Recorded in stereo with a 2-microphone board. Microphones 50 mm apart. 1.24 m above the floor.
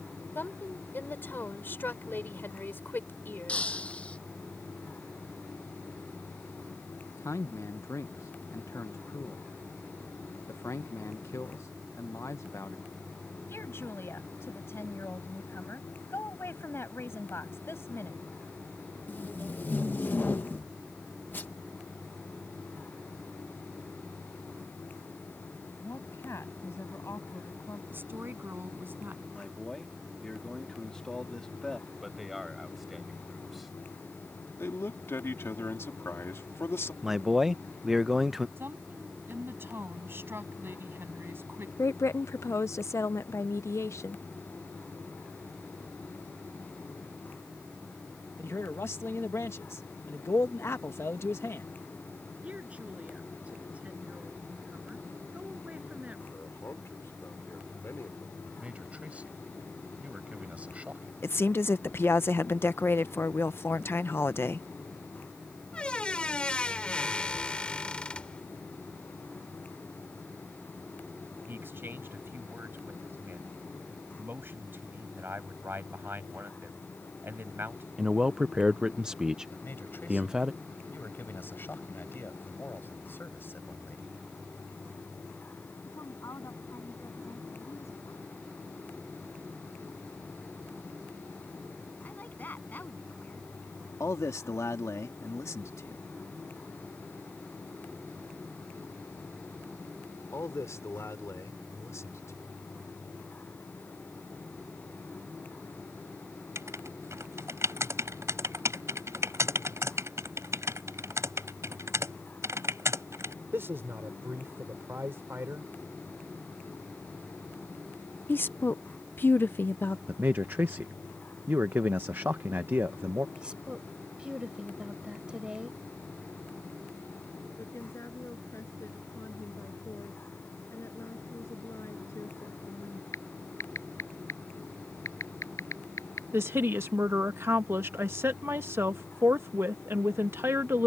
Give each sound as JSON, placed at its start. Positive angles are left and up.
{"t": 0.3, "sound": "a woman speaking", "side_deg": 45}
{"t": 3.5, "sound": "breaking glass", "side_deg": 25}
{"t": 7.1, "sound": "a man speaking", "side_deg": 70}
{"t": 13.5, "sound": "a woman speaking", "side_deg": 60}
{"t": 19.1, "sound": "tape being pulled", "side_deg": 45}
{"t": 25.8, "sound": "a woman speaking", "side_deg": 65}
{"t": 27.9, "sound": "a woman speaking", "side_deg": -45}
{"t": 29.3, "sound": "a man speaking", "side_deg": 15}
{"t": 31.9, "sound": "a man speaking", "side_deg": 0}
{"t": 34.6, "sound": "a man speaking", "side_deg": 60}
{"t": 37.0, "sound": "a man speaking", "side_deg": -10}
{"t": 38.6, "sound": "a woman speaking", "side_deg": -50}
{"t": 41.8, "sound": "a woman speaking", "side_deg": 70}
{"t": 48.4, "sound": "a man speaking", "side_deg": 65}
{"t": 52.4, "sound": "a woman speaking", "side_deg": -25}
{"t": 56.3, "sound": "a man speaking", "side_deg": 60}
{"t": 58.5, "sound": "a man speaking", "side_deg": -25}
{"t": 61.2, "sound": "a woman speaking", "side_deg": 55}
{"t": 65.7, "sound": "a squeak", "side_deg": 25}
{"t": 71.5, "sound": "a man speaking", "side_deg": -45}
{"t": 78.0, "sound": "a man speaking", "side_deg": -15}
{"t": 79.5, "sound": "a man speaking", "side_deg": 50}
{"t": 85.8, "sound": "a woman speaking", "side_deg": 85}
{"t": 92.0, "sound": "a woman speaking", "side_deg": 40}
{"t": 94.0, "sound": "a man speaking", "side_deg": 90}
{"t": 100.3, "sound": "a man speaking", "side_deg": 80}
{"t": 106.5, "sound": "writing", "side_deg": -70}
{"t": 113.5, "sound": "a man speaking", "side_deg": -55}
{"t": 118.3, "sound": "a woman speaking", "side_deg": 45}
{"t": 120.1, "sound": "a man speaking", "side_deg": -45}
{"t": 123.3, "sound": "a woman speaking", "side_deg": -20}
{"t": 127.6, "sound": "a woman speaking", "side_deg": 65}
{"t": 133.1, "sound": "typing on a keyboard", "side_deg": 75}
{"t": 136.3, "sound": "a woman speaking", "side_deg": -55}